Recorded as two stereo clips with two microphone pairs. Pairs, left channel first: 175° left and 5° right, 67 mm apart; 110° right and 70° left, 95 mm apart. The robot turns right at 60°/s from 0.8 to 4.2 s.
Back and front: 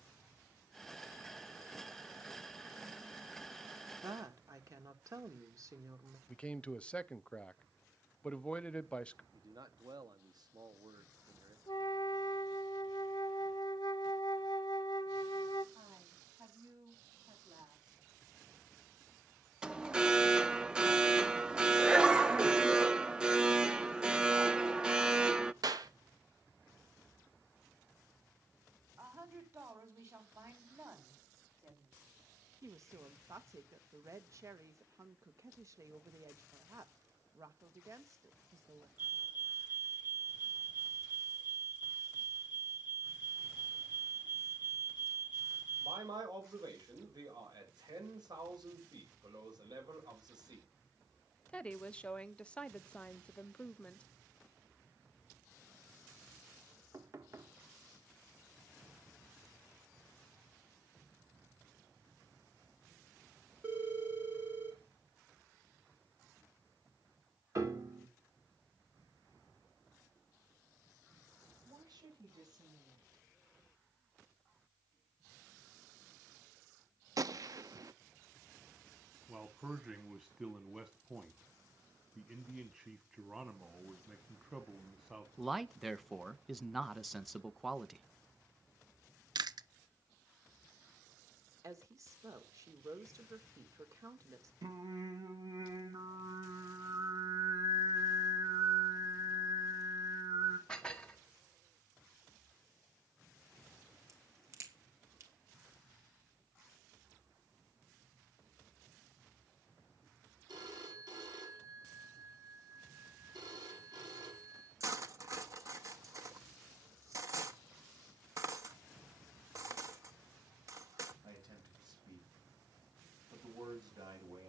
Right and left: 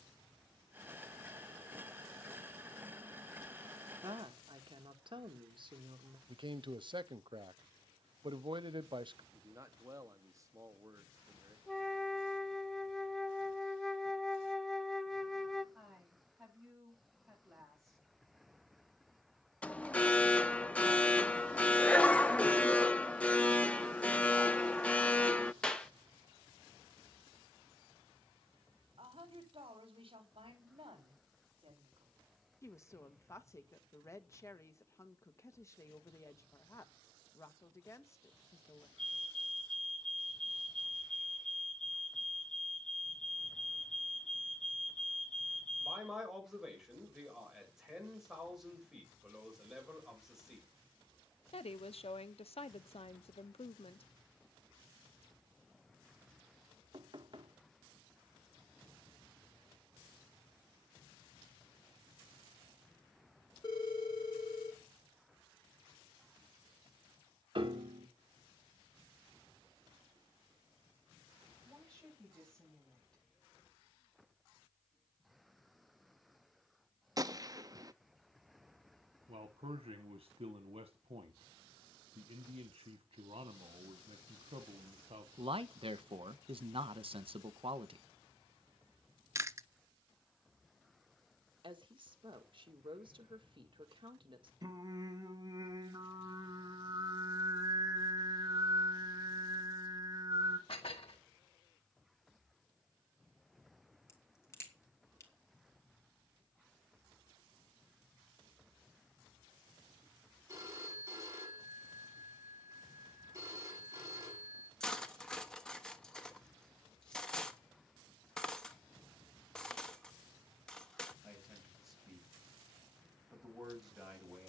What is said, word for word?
That I cannot tell you, Signor. He came to a second crack, but avoided it by... Do not dwell on these small words, Signor. I have you at last. A hundred dollars we shall find none, said he. He was so emphatic that the red cherries that hung coquettishly over the edge of her hat rattled against it as though it... By my observation, we are at ten thousand feet below the level of the sea. Teddy was showing decided signs of improvement. Why should he dissimulate? While Pershing was still in West Point, the Indian chief Geronimo was making trouble in the south. Light, therefore, is not a sensible quality. As he spoke, she rose to her feet, her countenance... I attempted to speak, but the words died away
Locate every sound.
4.0 s a woman speaking: 25° left, 1.9 m; by 6.2 s 35° left, 1.9 m
6.3 s a man speaking: 105° left, 0.7 m
9.3 s a man speaking: 15° left, 1.3 m
11.7 s a flute: 165° left, 0.6 m
15.8 s a woman speaking: 20° right, 9 m
19.6 s an alarm: 75° right, 0.6 m
25.6 s a clap: 30° right, 1.2 m
29.0 s a woman speaking: 45° left, 5.5 m
32.6 s a woman speaking: 50° right, 1.4 m
39.0 s a fire alarm: 55° left, 5 m
45.8 s a man speaking: 15° right, 6 m
51.5 s a woman speaking: 115° right, 0.8 m
56.9 s knocking: 35° left, 1.3 m
63.6 s a phone ringing: 70° right, 3 m
67.5 s a piano: 35° left, 2.0 m
71.7 s a woman speaking: 25° right, 8.5 m
77.2 s a gunshot: 25° left, 0.6 m
79.3 s a man speaking: 75° left, 1.2 m
85.4 s a man speaking: 90° left, 1.0 m
89.3 s chewing: 10° left, 0.6 m
91.6 s a woman speaking: 35° left, 2 m
94.6 s singing: 20° left, 2 m
100.7 s dishes clattering: 110° right, 1.9 m
104.1 s a crack: 50° right, 3 m
110.5 s a phone ringing: 10° left, 7 m
114.8 s cutlery clinking: 30° right, 1.1 m
121.2 s a man speaking: 15° right, 7 m